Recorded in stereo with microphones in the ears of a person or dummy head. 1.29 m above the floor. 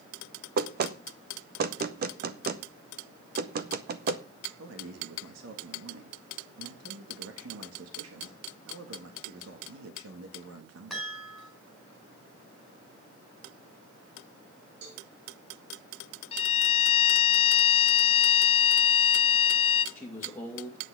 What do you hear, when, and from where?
0.6 s knocking: 45° right (ahead or behind), 0.7 m
4.6 s a man speaking: 80° right, 1.7 m
10.9 s a chime: centre (ahead or behind), 5 m
14.8 s a cowbell: 75° right (ahead or behind), 5.5 m
16.3 s a violin: 35° left (ahead or behind), 1.0 m
19.9 s a man speaking: 10° left (ahead or behind), 1.8 m